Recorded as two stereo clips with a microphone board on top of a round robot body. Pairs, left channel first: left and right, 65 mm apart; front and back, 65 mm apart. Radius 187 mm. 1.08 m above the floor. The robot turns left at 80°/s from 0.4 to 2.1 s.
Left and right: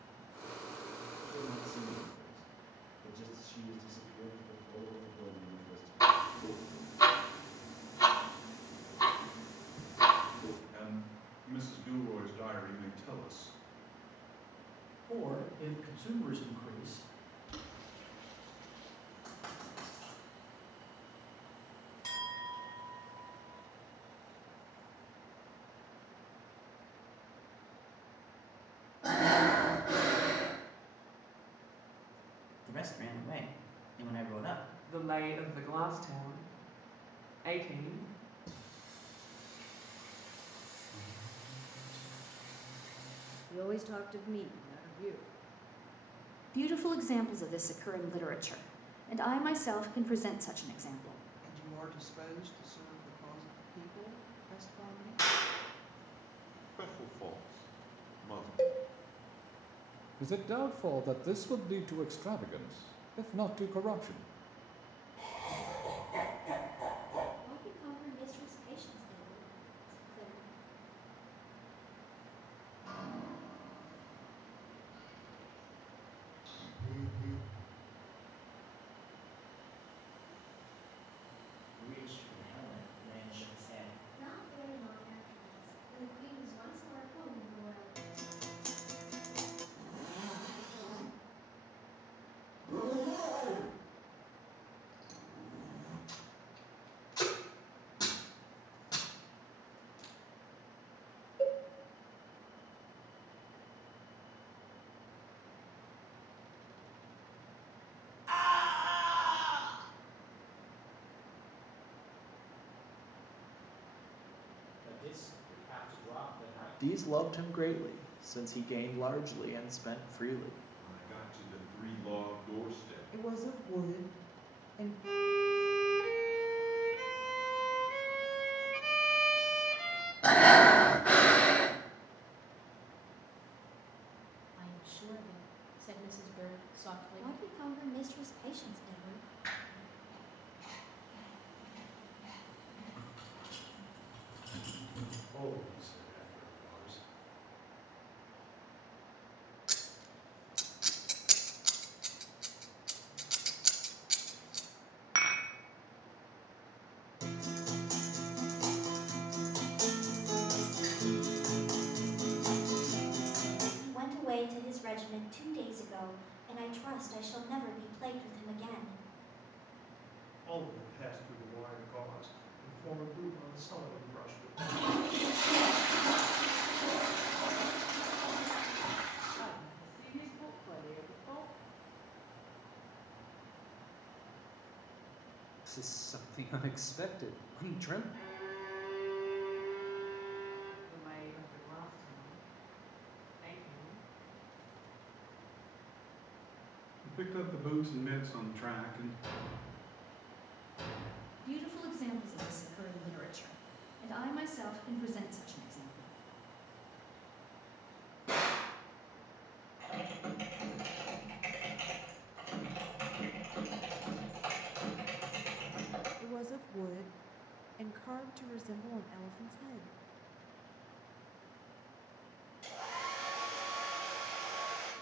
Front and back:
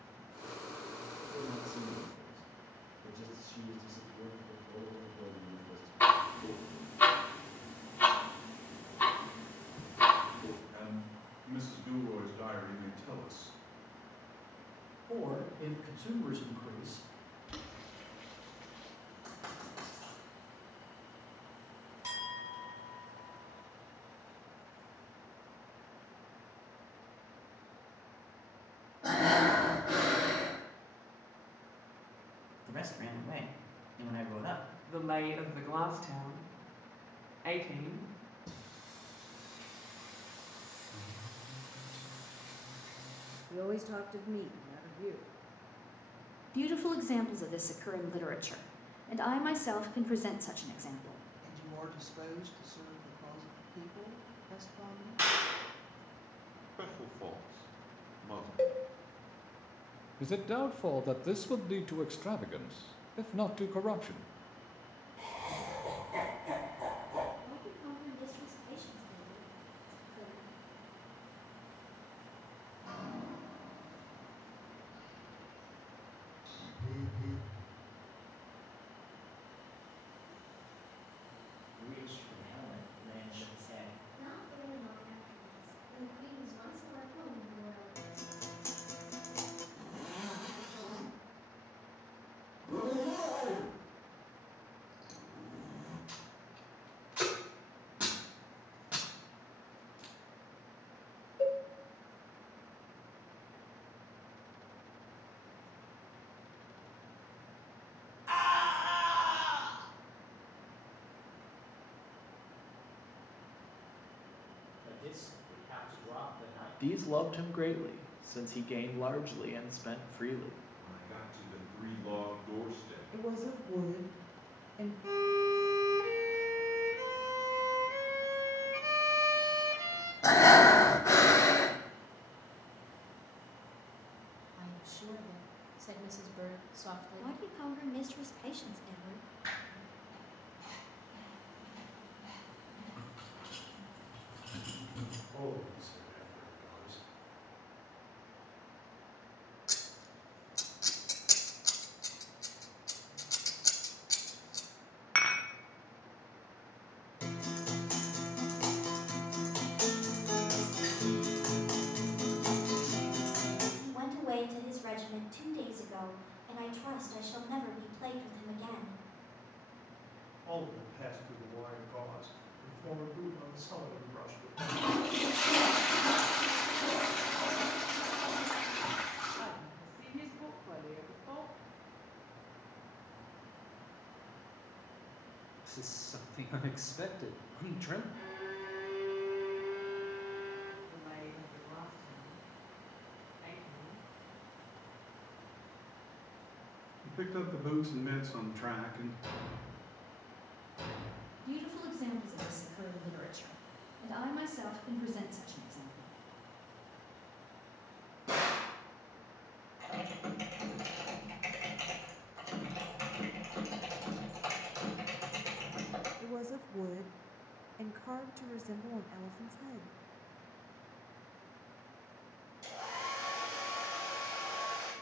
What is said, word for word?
Still not seeing anything. It just she has disappeared from the photo of the building in the first two pages. And Missus Gilroy's diary may tell us. Or if consumers increase, the rest ran away. And when I wrote up, The Lay of the Glass Town, eighteen. He always talked of me, not of you. Beautiful examples of this occur in literature, and I myself can present such an example. And you are disposed to serve the cause of the people? Asked Providence. Special faults, mother. Is it doubtful that this would lead to extravagance, if not to corruption? Don't become her mistress' patience, David, said Claire. Reach for the helmet, Lan shook his head. Not very long afterwards, when the Queen was once more at home in the royal These loved him greatly, since he gained largely and spent freely. When I got to the three-log doorstep, it was of wood, and I am sure of it, said Missus Bird softly. Why do you call her Mistress Patience, Edward? Oh, said Edward Bars. He went away to his regiment two days ago, and I trust I shall never be plagued with him again. All of them passed through the wire gauze and form a group on the Sullivan brushwood. I've never seen his portfolio before. This is something unexpected, undreamt. The Lay of the Glass Town, eighteen. He picked up the boots and mitts on the track and... Beautiful examples of this occur in literature, and I myself can present such an example. It was of wood and carved to resemble an elephant's head.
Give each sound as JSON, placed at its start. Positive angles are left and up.
{"t": 1.2, "sound": "a man speaking", "azimuth_deg": -140, "distance_m": 2.5}
{"t": 6.0, "sound": "ticking", "azimuth_deg": 60, "distance_m": 0.7}
{"t": 10.7, "sound": "a man speaking", "azimuth_deg": -170, "distance_m": 2.5}
{"t": 15.1, "sound": "a man speaking", "azimuth_deg": -160, "distance_m": 3.0}
{"t": 17.5, "sound": "boiling", "azimuth_deg": -110, "distance_m": 0.9}
{"t": 19.2, "sound": "writing", "azimuth_deg": 170, "distance_m": 3.5}
{"t": 22.0, "sound": "a clink", "azimuth_deg": 135, "distance_m": 0.9}
{"t": 29.0, "sound": "breathing", "azimuth_deg": 155, "distance_m": 0.5}
{"t": 32.7, "sound": "a man speaking", "azimuth_deg": 140, "distance_m": 1.6}
{"t": 34.9, "sound": "a woman speaking", "azimuth_deg": -125, "distance_m": 1.6}
{"t": 38.5, "sound": "singing", "azimuth_deg": 155, "distance_m": 0.7}
{"t": 43.5, "sound": "a woman speaking", "azimuth_deg": 175, "distance_m": 0.5}
{"t": 46.5, "sound": "a woman speaking", "azimuth_deg": 45, "distance_m": 0.9}
{"t": 51.4, "sound": "a woman speaking", "azimuth_deg": -175, "distance_m": 1.0}
{"t": 55.2, "sound": "a clap", "azimuth_deg": 125, "distance_m": 0.9}
{"t": 56.8, "sound": "a man speaking", "azimuth_deg": 130, "distance_m": 1.0}
{"t": 58.6, "sound": "a cowbell", "azimuth_deg": 70, "distance_m": 0.6}
{"t": 60.2, "sound": "a man speaking", "azimuth_deg": -80, "distance_m": 0.5}
{"t": 65.2, "sound": "laughter", "azimuth_deg": 150, "distance_m": 1.3}
{"t": 67.4, "sound": "a woman speaking", "azimuth_deg": 155, "distance_m": 3.5}
{"t": 72.7, "sound": "dripping", "azimuth_deg": 175, "distance_m": 2.5}
{"t": 76.8, "sound": "a phone buzzing", "azimuth_deg": -90, "distance_m": 1.6}
{"t": 81.8, "sound": "a man speaking", "azimuth_deg": -175, "distance_m": 2.5}
{"t": 84.2, "sound": "a woman speaking", "azimuth_deg": 170, "distance_m": 3.5}
{"t": 88.0, "sound": "a guitar", "azimuth_deg": 20, "distance_m": 0.9}
{"t": 89.8, "sound": "a zipper", "azimuth_deg": -100, "distance_m": 1.0}
{"t": 96.1, "sound": "tape being pulled", "azimuth_deg": 110, "distance_m": 0.6}
{"t": 101.4, "sound": "a cowbell", "azimuth_deg": 145, "distance_m": 1.9}
{"t": 108.3, "sound": "a scream", "azimuth_deg": -135, "distance_m": 2.0}
{"t": 114.8, "sound": "a man speaking", "azimuth_deg": 155, "distance_m": 1.3}
{"t": 116.8, "sound": "a man speaking", "azimuth_deg": 60, "distance_m": 0.7}
{"t": 120.8, "sound": "a man speaking", "azimuth_deg": 165, "distance_m": 4.0}
{"t": 123.1, "sound": "a woman speaking", "azimuth_deg": 130, "distance_m": 1.1}
{"t": 125.0, "sound": "a violin", "azimuth_deg": -175, "distance_m": 0.8}
{"t": 130.2, "sound": "breathing", "azimuth_deg": 25, "distance_m": 0.7}
{"t": 134.6, "sound": "a woman speaking", "azimuth_deg": -155, "distance_m": 1.2}
{"t": 137.2, "sound": "a woman speaking", "azimuth_deg": -85, "distance_m": 1.0}
{"t": 139.4, "sound": "a squeak", "azimuth_deg": 150, "distance_m": 2.5}
{"t": 143.0, "sound": "a rattle", "azimuth_deg": 75, "distance_m": 0.8}
{"t": 145.3, "sound": "a man speaking", "azimuth_deg": -170, "distance_m": 3.5}
{"t": 149.7, "sound": "scissors", "azimuth_deg": -10, "distance_m": 0.8}
{"t": 155.2, "sound": "dishes clattering", "azimuth_deg": -70, "distance_m": 0.5}
{"t": 157.2, "sound": "a guitar", "azimuth_deg": -70, "distance_m": 1.1}
{"t": 163.8, "sound": "a woman speaking", "azimuth_deg": 180, "distance_m": 3.5}
{"t": 170.4, "sound": "a man speaking", "azimuth_deg": 160, "distance_m": 4.0}
{"t": 174.6, "sound": "a toilet flushing", "azimuth_deg": -80, "distance_m": 0.9}
{"t": 179.4, "sound": "a woman speaking", "azimuth_deg": 120, "distance_m": 0.8}
{"t": 185.7, "sound": "a man speaking", "azimuth_deg": 50, "distance_m": 0.6}
{"t": 188.1, "sound": "a violin", "azimuth_deg": 145, "distance_m": 1.5}
{"t": 190.8, "sound": "a woman speaking", "azimuth_deg": -170, "distance_m": 3.5}
{"t": 197.0, "sound": "a man speaking", "azimuth_deg": -155, "distance_m": 1.7}
{"t": 199.2, "sound": "a thud", "azimuth_deg": 145, "distance_m": 1.8}
{"t": 201.4, "sound": "a woman speaking", "azimuth_deg": 175, "distance_m": 1.5}
{"t": 208.3, "sound": "a gunshot", "azimuth_deg": 155, "distance_m": 3.0}
{"t": 209.8, "sound": "typing on a keyboard", "azimuth_deg": -145, "distance_m": 1.3}
{"t": 216.2, "sound": "a woman speaking", "azimuth_deg": -160, "distance_m": 0.6}
{"t": 222.6, "sound": "a hair dryer", "azimuth_deg": 165, "distance_m": 3.5}